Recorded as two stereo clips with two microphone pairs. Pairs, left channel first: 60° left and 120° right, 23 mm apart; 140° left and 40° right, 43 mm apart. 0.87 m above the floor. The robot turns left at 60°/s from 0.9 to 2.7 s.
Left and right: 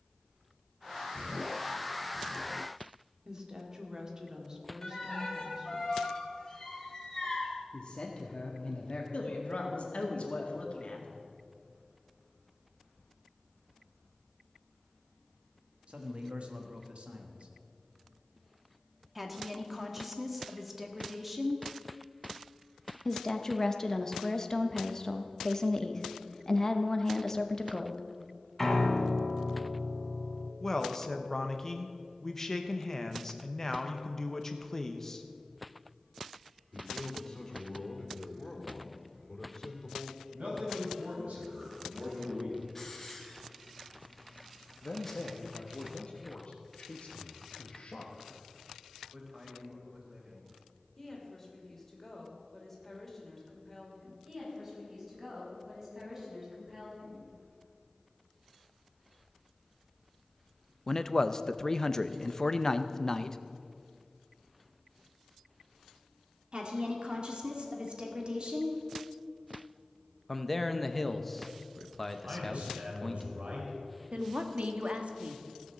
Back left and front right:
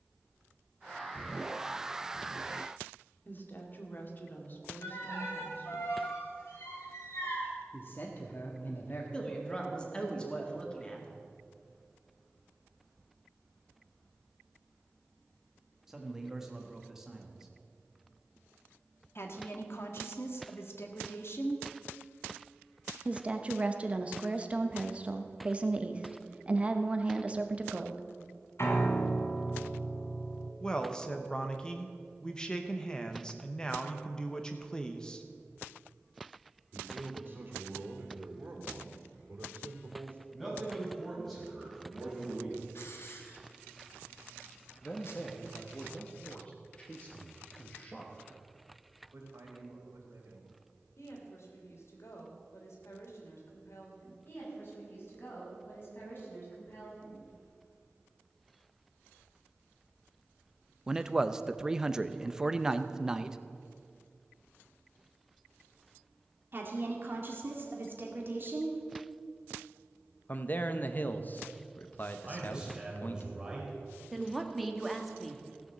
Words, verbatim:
His statue rested on a square stone pedestal. He said to her in a very... Billion drama's always worth looking at. Suddenly, Ursula broke the silence. Had he any consciousness of his degradation? His statue rested on a square stone pedestal, facing the east, and had in one hand a serpent of gold. Well, said Ronicky, we've shaken hands, and now you can do what you please. We built such a world if there were one, but of simple... Nothing of importance occurred for more than a week. Then Sam, by Hortense force, chased him and shot at him. Good fighting or good living. He at first refused to go, but his parishioners compelled him. He at first refused to go, but his parishioners compelled him. When it was the three hundred and forty-ninth night, had he any consciousness of his degradation? From there in the hills, replied the scout, pointing. Right. Then what made you ask me?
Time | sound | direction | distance
3.2 | a woman speaking | straight behind | 1.9 m
4.8 | a violin | 125° left | 3 m
7.7 | a man speaking | 100° left | 1.3 m
9.1 | a man speaking | 70° left | 2 m
15.9 | a man speaking | 125° right | 1.4 m
19.1 | a woman speaking | 160° left | 1.5 m
23.1 | a woman speaking | 5° left | 0.9 m
28.6 | a piano | 135° left | 1.7 m
30.6 | a man speaking | 95° left | 1.0 m
36.7 | a man speaking | 5° right | 2.5 m
40.3 | a man speaking | 140° right | 4.5 m
42.8 | a hiss | 135° left | 1.7 m
44.8 | a man speaking | 75° left | 1.1 m
49.1 | a man speaking | 55° right | 3.5 m
51.0 | a woman speaking | 140° left | 3 m
54.2 | a woman speaking | 175° left | 6 m
60.9 | a man speaking | 20° left | 0.5 m
66.5 | a woman speaking | 80° right | 2 m
70.3 | a man speaking | 140° left | 0.8 m
72.2 | a man speaking | 115° right | 3 m
74.1 | a woman speaking | 130° right | 1.2 m